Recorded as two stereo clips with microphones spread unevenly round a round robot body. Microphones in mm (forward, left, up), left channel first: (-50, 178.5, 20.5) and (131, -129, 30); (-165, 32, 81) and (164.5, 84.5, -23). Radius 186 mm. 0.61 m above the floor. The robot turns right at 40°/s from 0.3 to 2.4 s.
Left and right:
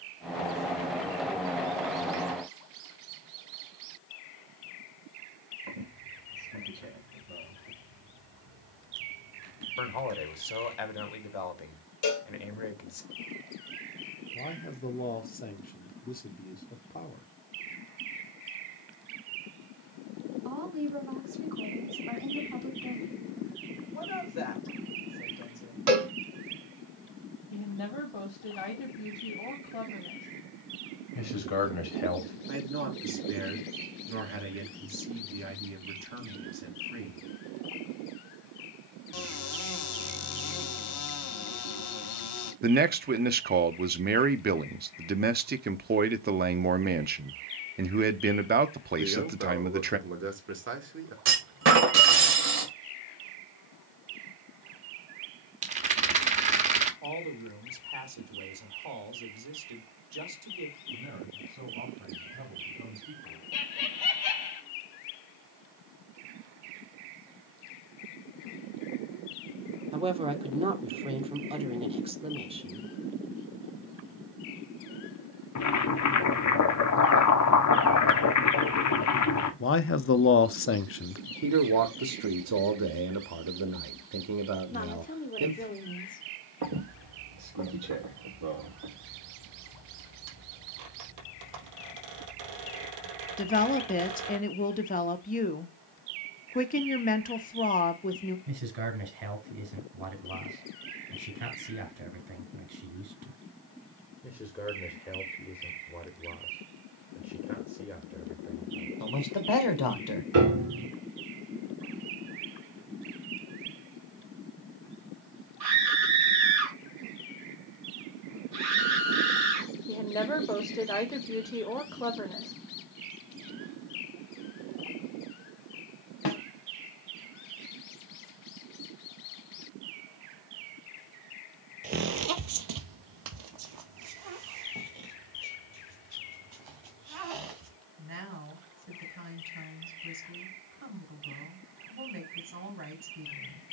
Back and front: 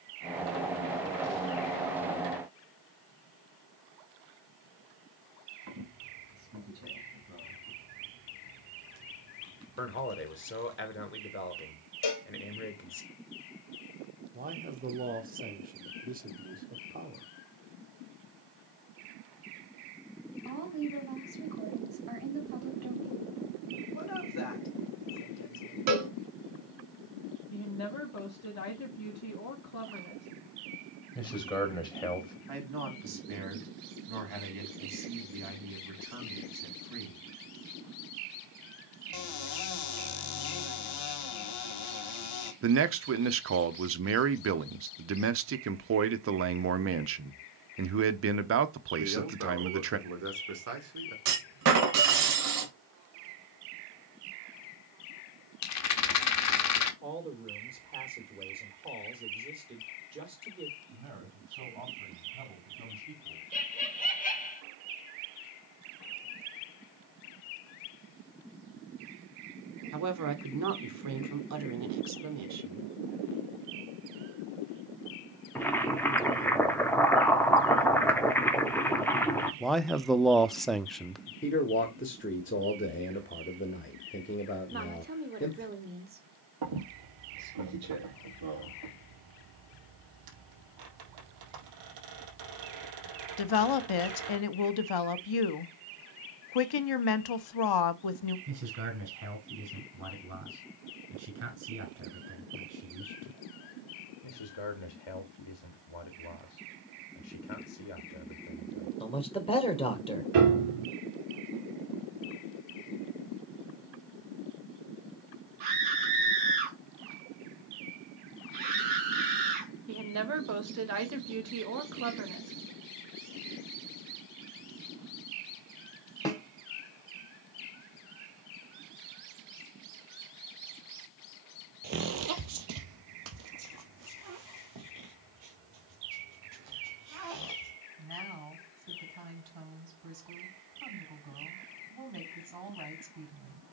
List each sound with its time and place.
5.7 s a squeak: 40° right, 3.5 m
9.8 s a man speaking: 130° left, 2 m
12.0 s a cowbell: 165° left, 2.5 m
14.3 s a man speaking: 60° left, 1.6 m
20.4 s a woman speaking: 35° right, 4.5 m
23.9 s a woman speaking: 145° left, 3 m
25.9 s a cowbell: 35° right, 3.5 m
27.5 s a woman speaking: 140° left, 3 m
31.1 s a man speaking: 110° left, 3.5 m
32.5 s a man speaking: 5° right, 4.5 m
39.1 s a cupboard door: 175° left, 1.5 m
42.6 s a man speaking: straight ahead, 0.9 m
49.0 s a man speaking: 5° right, 2 m
51.2 s a clunk: 5° right, 3 m
55.6 s a rattle: 125° right, 1.0 m
57.0 s a man speaking: 50° right, 1.7 m
60.9 s a man speaking: straight ahead, 5 m
63.5 s laughter: 115° left, 2 m
69.9 s a woman speaking: 15° left, 1.7 m
75.5 s boiling: 95° left, 1.3 m
79.6 s a man speaking: 80° left, 0.7 m
81.4 s a man speaking: 95° right, 1.1 m
84.7 s a woman speaking: 55° left, 1.8 m
86.6 s a squeak: 20° right, 4 m
93.4 s a woman speaking: straight behind, 0.9 m
98.5 s a man speaking: 35° right, 5 m
104.2 s a man speaking: 170° right, 1.4 m
109.0 s a man speaking: 110° left, 2 m
110.3 s a piano: 20° right, 4.5 m
115.6 s a scream: 15° right, 4.5 m
119.9 s a woman speaking: 40° left, 2.5 m
126.2 s a snare drum: 105° left, 2 m
131.8 s footsteps: 65° right, 0.6 m; by 137.8 s 35° right, 4 m
138.0 s a woman speaking: 5° right, 5 m